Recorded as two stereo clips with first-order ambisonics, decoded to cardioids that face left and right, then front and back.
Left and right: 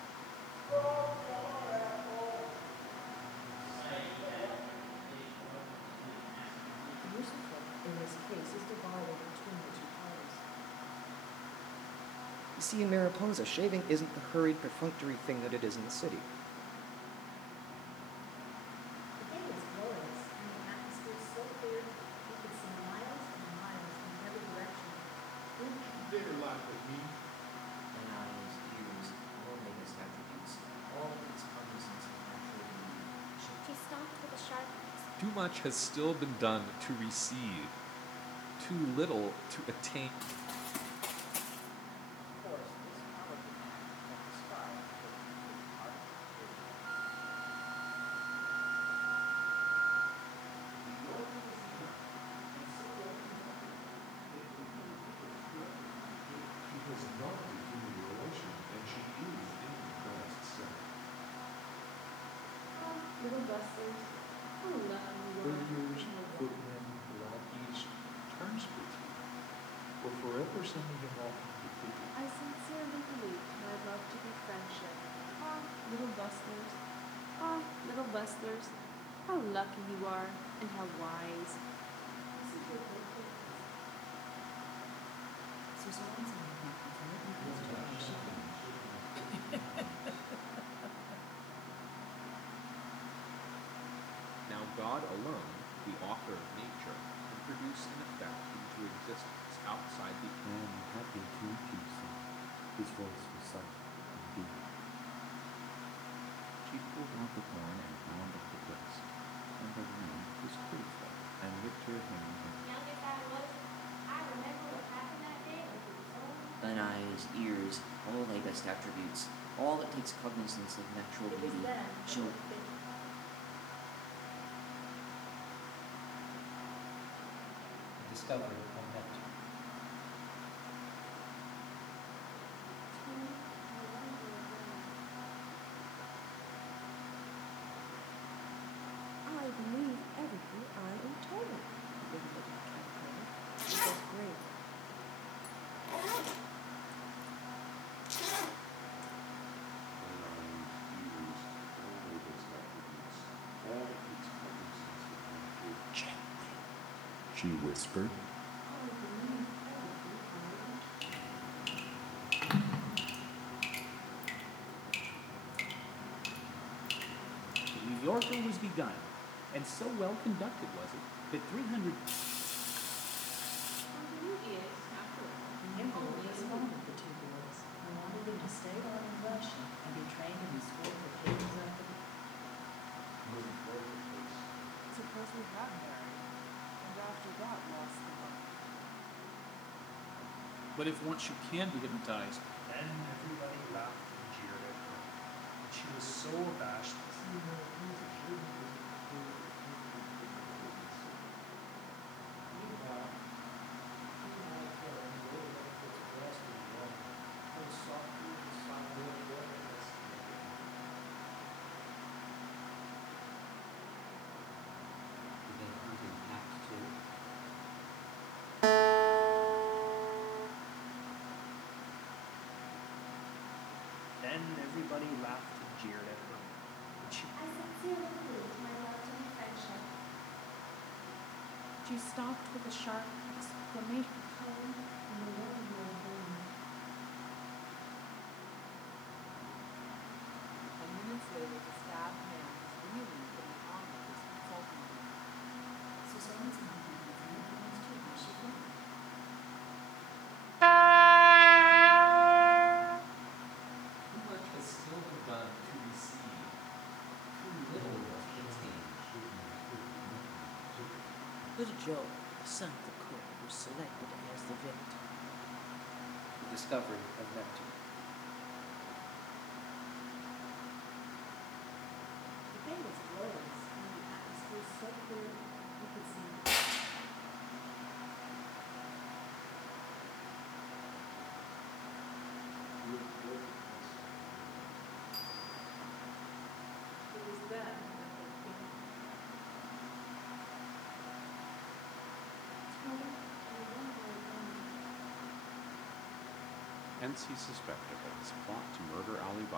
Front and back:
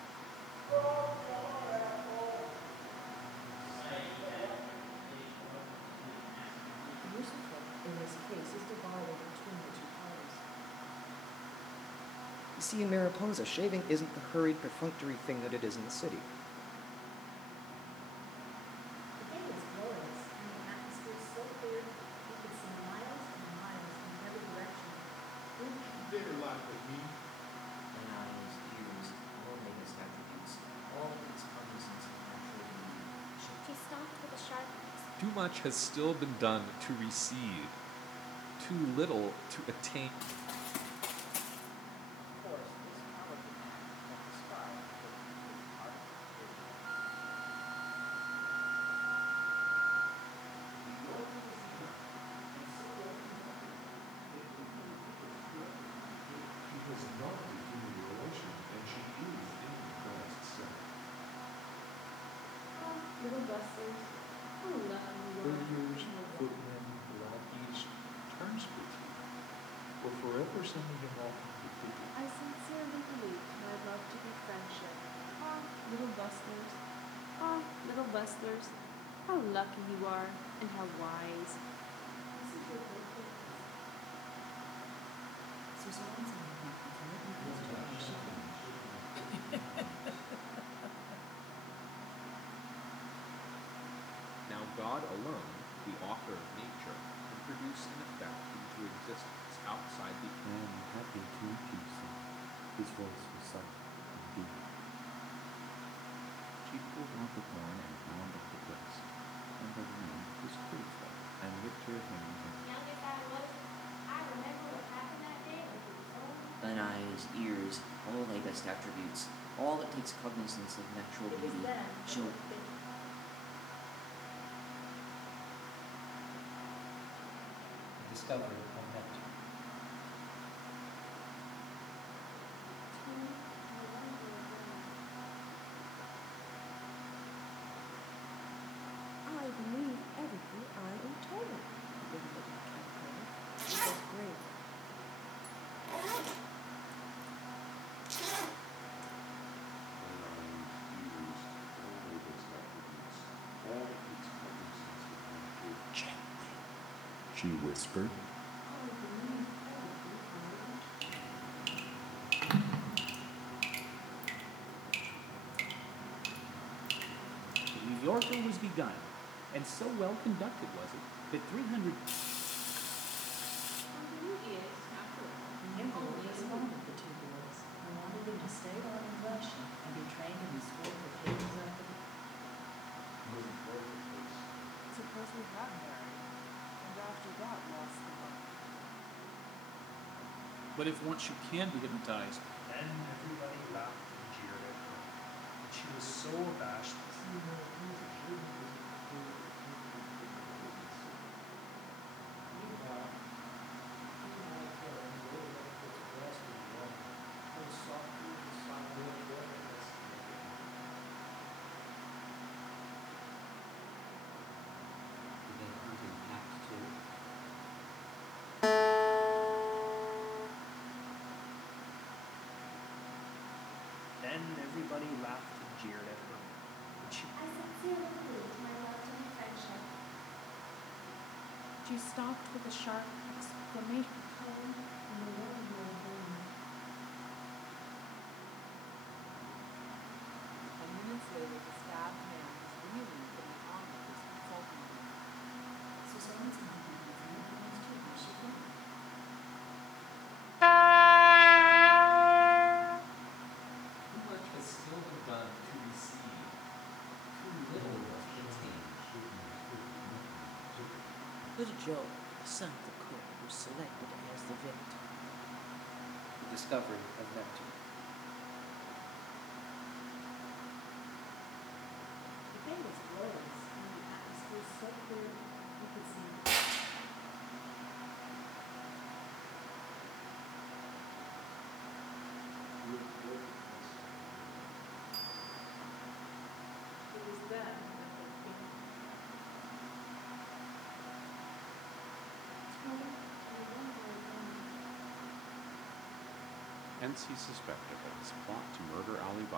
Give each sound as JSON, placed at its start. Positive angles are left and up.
{"t": 0.7, "sound": "a shout", "azimuth_deg": 170, "distance_m": 5.5}
{"t": 3.6, "sound": "a man speaking", "azimuth_deg": -95, "distance_m": 9.5}
{"t": 7.0, "sound": "a woman speaking", "azimuth_deg": 125, "distance_m": 3.5}
{"t": 12.6, "sound": "a man speaking", "azimuth_deg": -75, "distance_m": 0.6}
{"t": 19.2, "sound": "a woman speaking", "azimuth_deg": 125, "distance_m": 8.0}
{"t": 25.6, "sound": "a man speaking", "azimuth_deg": -65, "distance_m": 1.8}
{"t": 27.9, "sound": "a man speaking", "azimuth_deg": -45, "distance_m": 5.0}
{"t": 33.6, "sound": "a woman speaking", "azimuth_deg": 55, "distance_m": 1.8}
{"t": 35.2, "sound": "a man speaking", "azimuth_deg": -160, "distance_m": 0.5}
{"t": 40.2, "sound": "running footsteps", "azimuth_deg": 20, "distance_m": 4.0}
{"t": 42.2, "sound": "a man speaking", "azimuth_deg": 50, "distance_m": 3.5}
{"t": 46.8, "sound": "a flute", "azimuth_deg": -140, "distance_m": 1.8}
{"t": 50.7, "sound": "a man speaking", "azimuth_deg": -140, "distance_m": 6.5}
{"t": 56.7, "sound": "a man speaking", "azimuth_deg": -165, "distance_m": 9.5}
{"t": 62.8, "sound": "a woman speaking", "azimuth_deg": -80, "distance_m": 2.5}
{"t": 65.4, "sound": "a man speaking", "azimuth_deg": 20, "distance_m": 1.9}
{"t": 72.2, "sound": "a woman speaking", "azimuth_deg": -150, "distance_m": 1.3}
{"t": 75.4, "sound": "a woman speaking", "azimuth_deg": -170, "distance_m": 1.0}
{"t": 77.4, "sound": "a woman speaking", "azimuth_deg": -10, "distance_m": 1.0}
{"t": 82.4, "sound": "a woman speaking", "azimuth_deg": -105, "distance_m": 8.5}
{"t": 85.8, "sound": "a woman speaking", "azimuth_deg": 115, "distance_m": 4.0}
{"t": 87.4, "sound": "a man speaking", "azimuth_deg": -100, "distance_m": 9.0}
{"t": 89.2, "sound": "a giggle", "azimuth_deg": 30, "distance_m": 0.7}
{"t": 94.5, "sound": "a man speaking", "azimuth_deg": -75, "distance_m": 0.6}
{"t": 100.4, "sound": "a man speaking", "azimuth_deg": 170, "distance_m": 0.7}
{"t": 106.7, "sound": "a man speaking", "azimuth_deg": -125, "distance_m": 0.7}
{"t": 112.6, "sound": "a woman speaking", "azimuth_deg": -55, "distance_m": 6.5}
{"t": 116.6, "sound": "a man speaking", "azimuth_deg": -110, "distance_m": 1.1}
{"t": 121.3, "sound": "a woman speaking", "azimuth_deg": -45, "distance_m": 3.5}
{"t": 128.0, "sound": "a man speaking", "azimuth_deg": 50, "distance_m": 3.5}
{"t": 132.8, "sound": "a woman speaking", "azimuth_deg": -5, "distance_m": 4.5}
{"t": 139.3, "sound": "a woman speaking", "azimuth_deg": -75, "distance_m": 0.7}
{"t": 143.6, "sound": "a zipper", "azimuth_deg": 115, "distance_m": 0.8}
{"t": 150.0, "sound": "a man speaking", "azimuth_deg": -55, "distance_m": 1.5}
{"t": 155.9, "sound": "a man speaking", "azimuth_deg": -130, "distance_m": 0.7}
{"t": 158.7, "sound": "a woman speaking", "azimuth_deg": -60, "distance_m": 5.0}
{"t": 161.0, "sound": "dripping", "azimuth_deg": 165, "distance_m": 1.5}
{"t": 167.8, "sound": "a man speaking", "azimuth_deg": 170, "distance_m": 0.7}
{"t": 172.1, "sound": "frying", "azimuth_deg": 45, "distance_m": 1.7}
{"t": 173.9, "sound": "a woman speaking", "azimuth_deg": -130, "distance_m": 2.0}
{"t": 175.6, "sound": "a woman speaking", "azimuth_deg": 115, "distance_m": 4.0}
{"t": 180.8, "sound": "a rattle", "azimuth_deg": 95, "distance_m": 0.9}
{"t": 183.2, "sound": "a man speaking", "azimuth_deg": -55, "distance_m": 3.5}
{"t": 184.9, "sound": "a woman speaking", "azimuth_deg": -65, "distance_m": 0.9}
{"t": 190.8, "sound": "a man speaking", "azimuth_deg": -175, "distance_m": 0.7}
{"t": 192.7, "sound": "a man speaking", "azimuth_deg": -55, "distance_m": 3.0}
{"t": 197.1, "sound": "a man speaking", "azimuth_deg": 135, "distance_m": 7.5}
{"t": 202.5, "sound": "a man speaking", "azimuth_deg": -125, "distance_m": 5.0}
{"t": 208.9, "sound": "a man speaking", "azimuth_deg": -50, "distance_m": 8.5}
{"t": 215.5, "sound": "a man speaking", "azimuth_deg": -140, "distance_m": 1.7}
{"t": 218.6, "sound": "a guitar", "azimuth_deg": -80, "distance_m": 0.6}
{"t": 224.2, "sound": "a man speaking", "azimuth_deg": 75, "distance_m": 1.1}
{"t": 227.4, "sound": "a woman speaking", "azimuth_deg": -160, "distance_m": 6.0}
{"t": 231.8, "sound": "a woman speaking", "azimuth_deg": 0, "distance_m": 1.2}
{"t": 234.2, "sound": "a woman speaking", "azimuth_deg": -70, "distance_m": 6.5}
{"t": 240.8, "sound": "a woman speaking", "azimuth_deg": -175, "distance_m": 1.1}
{"t": 246.1, "sound": "a woman speaking", "azimuth_deg": 150, "distance_m": 7.0}
{"t": 250.6, "sound": "a trumpet", "azimuth_deg": -50, "distance_m": 0.7}
{"t": 254.1, "sound": "a man speaking", "azimuth_deg": -40, "distance_m": 6.0}
{"t": 257.8, "sound": "a man speaking", "azimuth_deg": 25, "distance_m": 4.5}
{"t": 261.6, "sound": "a woman speaking", "azimuth_deg": 155, "distance_m": 0.6}
{"t": 266.4, "sound": "a man speaking", "azimuth_deg": -165, "distance_m": 1.3}
{"t": 272.5, "sound": "a woman speaking", "azimuth_deg": -10, "distance_m": 7.5}
{"t": 276.4, "sound": "a gunshot", "azimuth_deg": 150, "distance_m": 2.0}
{"t": 282.8, "sound": "a man speaking", "azimuth_deg": 160, "distance_m": 6.0}
{"t": 285.1, "sound": "a bicycle bell", "azimuth_deg": -175, "distance_m": 9.0}
{"t": 287.1, "sound": "a woman speaking", "azimuth_deg": 0, "distance_m": 4.0}
{"t": 292.6, "sound": "a woman speaking", "azimuth_deg": -175, "distance_m": 3.0}
{"t": 297.0, "sound": "a man speaking", "azimuth_deg": -175, "distance_m": 0.6}